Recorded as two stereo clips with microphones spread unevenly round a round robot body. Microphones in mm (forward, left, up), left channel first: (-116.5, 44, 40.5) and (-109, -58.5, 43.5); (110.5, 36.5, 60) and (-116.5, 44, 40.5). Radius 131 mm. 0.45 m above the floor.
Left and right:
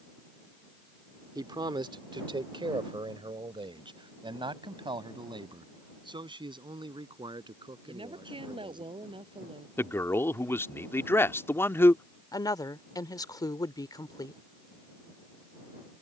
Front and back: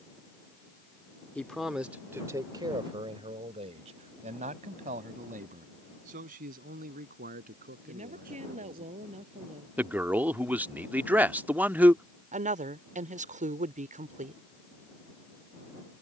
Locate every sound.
1.4 s a man speaking: 90° right; by 8.8 s 125° right
7.8 s a woman speaking: 115° right
9.8 s a man speaking: 115° left
12.3 s a woman speaking: 135° left